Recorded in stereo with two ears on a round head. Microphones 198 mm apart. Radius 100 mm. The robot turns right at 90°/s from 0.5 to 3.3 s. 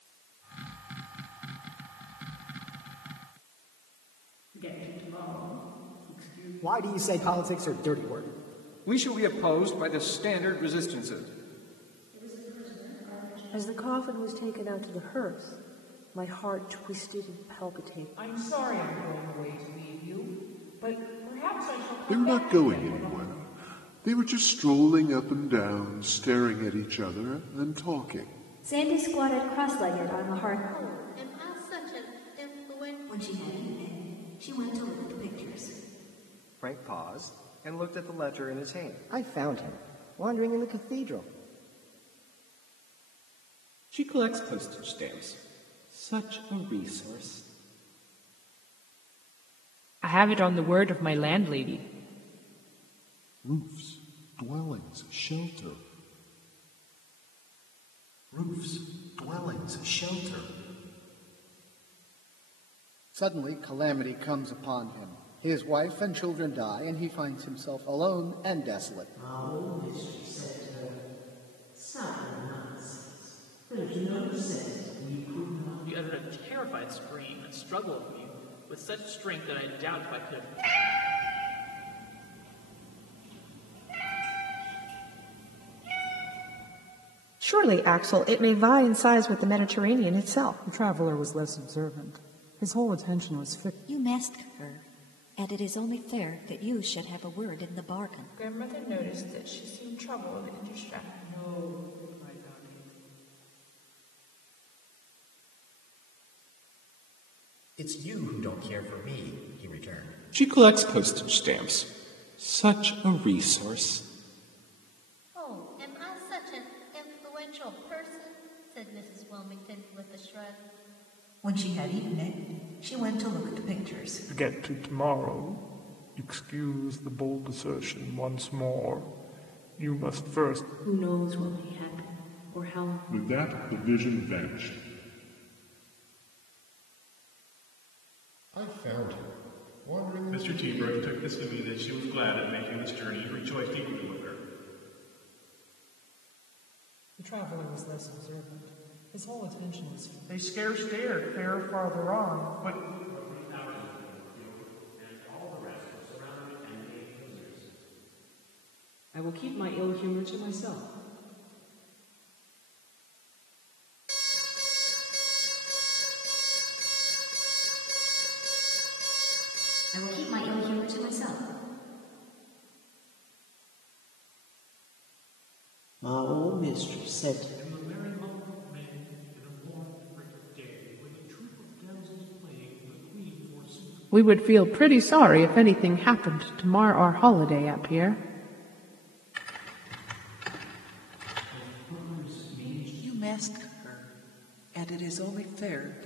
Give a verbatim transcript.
Why do you say politics are dirty work? We shall be opposed by the standard resistances. As the coffin was taken out to the hearth, my heart twisted and palpitated. I'm sorry I'm going away to leave you, but perhaps I shall... They were not going anywhere. They were just strolling up and down, staring at each other, and talking. Sandy squatted cross-legged on the hearth. Oh, am I such an influence? When she had eaten, she went to look at the pictures. Frank paused and looked at the ledger in his hand. I found him, wandering in the cathedral. She collects postage stamps. Such a resource. I have it on the word of my landlady. Roofs, dwellings, shelter. Roofs, dwellings, shelter. Suddenly, calamity comes upon him. His wife and children die, and he finds himself alone and desolate. Our old mistress said to her, "Silent nonsense. There's no sense we could not." You uttered a terrified scream and struggled with me with such strength that I doubt if I could have. Surely, Axel, it may vie in size with the Mediterranean itself. The traveler was less observant. His whole attention was fixed. You masked her. And it is only fair that you should have a word in the bargain. Grandmother noticed that she seemed troubled and distracted. No, replied Dante. It's you who don't care for me, he returned. She collects postage stamps. Such a resource. Oh, am I such an influential person? Said Missus Wilmington with a shrug. When she had eaten it, she went to look at the pictures. Forget to tomorrow. Excuse the bold assertion once more. You must first... Who knows what may happen, or how long... With that, the vision vanished. I found her, wandering... Mister T-Bird took this to mean that she was glad at making this journey and rejoiced equally with her. The traveler was less observant. His whole attention was... They scarce dared fare farther on, but... I will keep my ill humor to myself. I will keep my ill humor to myself. My old mistress said to him, we would feel pretty sorry if anything happened to mar our holiday up here. You masked her, and it is only fair that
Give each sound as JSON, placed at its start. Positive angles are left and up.
{"t": 4.5, "sound": "a woman speaking", "side_deg": 80, "distance_m": 9.0}
{"t": 6.6, "sound": "a man speaking", "side_deg": 15, "distance_m": 2.0}
{"t": 8.9, "sound": "a man speaking", "side_deg": 55, "distance_m": 1.4}
{"t": 12.1, "sound": "a woman speaking", "side_deg": -30, "distance_m": 10.0}
{"t": 13.5, "sound": "a woman speaking", "side_deg": 15, "distance_m": 1.3}
{"t": 18.2, "sound": "a woman speaking", "side_deg": 50, "distance_m": 3.0}
{"t": 22.1, "sound": "a man speaking", "side_deg": -10, "distance_m": 0.7}
{"t": 28.6, "sound": "a woman speaking", "side_deg": 30, "distance_m": 1.7}
{"t": 30.7, "sound": "a woman speaking", "side_deg": 50, "distance_m": 3.0}
{"t": 33.1, "sound": "a woman speaking", "side_deg": 70, "distance_m": 8.0}
{"t": 36.6, "sound": "a man speaking", "side_deg": 10, "distance_m": 1.1}
{"t": 39.1, "sound": "a man speaking", "side_deg": -15, "distance_m": 0.7}
{"t": 43.9, "sound": "a man speaking", "side_deg": -30, "distance_m": 0.9}
{"t": 50.0, "sound": "a woman speaking", "side_deg": -5, "distance_m": 0.6}
{"t": 53.4, "sound": "a man speaking", "side_deg": 30, "distance_m": 0.7}
{"t": 58.3, "sound": "a man speaking", "side_deg": 70, "distance_m": 3.5}
{"t": 63.2, "sound": "a man speaking", "side_deg": -25, "distance_m": 0.8}
{"t": 69.2, "sound": "a woman speaking", "side_deg": 15, "distance_m": 9.0}
{"t": 75.9, "sound": "a man speaking", "side_deg": 70, "distance_m": 2.0}
{"t": 80.6, "sound": "a cat meowing", "side_deg": -35, "distance_m": 4.0}
{"t": 87.4, "sound": "a woman speaking", "side_deg": -20, "distance_m": 0.5}
{"t": 90.7, "sound": "a woman speaking", "side_deg": -15, "distance_m": 0.5}
{"t": 93.9, "sound": "a woman speaking", "side_deg": 25, "distance_m": 0.8}
{"t": 98.4, "sound": "a woman speaking", "side_deg": 50, "distance_m": 3.0}
{"t": 101.2, "sound": "a woman speaking", "side_deg": 65, "distance_m": 3.0}
{"t": 107.8, "sound": "a man speaking", "side_deg": 45, "distance_m": 2.5}
{"t": 110.3, "sound": "a man speaking", "side_deg": -25, "distance_m": 0.7}
{"t": 115.3, "sound": "a woman speaking", "side_deg": -5, "distance_m": 3.5}
{"t": 121.4, "sound": "a woman speaking", "side_deg": 0, "distance_m": 4.5}
{"t": 124.3, "sound": "a woman speaking", "side_deg": 0, "distance_m": 0.9}
{"t": 130.8, "sound": "a woman speaking", "side_deg": 50, "distance_m": 1.9}
{"t": 133.1, "sound": "a man speaking", "side_deg": 35, "distance_m": 1.4}
{"t": 138.5, "sound": "a man speaking", "side_deg": -65, "distance_m": 3.5}
{"t": 140.3, "sound": "a man speaking", "side_deg": 65, "distance_m": 4.5}
{"t": 147.2, "sound": "a woman speaking", "side_deg": 30, "distance_m": 3.5}
{"t": 150.3, "sound": "a woman speaking", "side_deg": 5, "distance_m": 4.0}
{"t": 152.9, "sound": "a man speaking", "side_deg": 60, "distance_m": 6.0}
{"t": 159.1, "sound": "a woman speaking", "side_deg": 50, "distance_m": 1.8}
{"t": 164.1, "sound": "an alarm clock", "side_deg": -5, "distance_m": 8.0}
{"t": 169.9, "sound": "a woman speaking", "side_deg": 55, "distance_m": 5.5}
{"t": 176.0, "sound": "a woman speaking", "side_deg": 30, "distance_m": 1.5}
{"t": 177.6, "sound": "a man speaking", "side_deg": -5, "distance_m": 8.0}
{"t": 184.1, "sound": "a woman speaking", "side_deg": -10, "distance_m": 0.5}
{"t": 189.4, "sound": "typing on a keyboard", "side_deg": 5, "distance_m": 2.5}
{"t": 191.5, "sound": "a man speaking", "side_deg": 30, "distance_m": 7.0}
{"t": 193.0, "sound": "a woman speaking", "side_deg": 50, "distance_m": 1.7}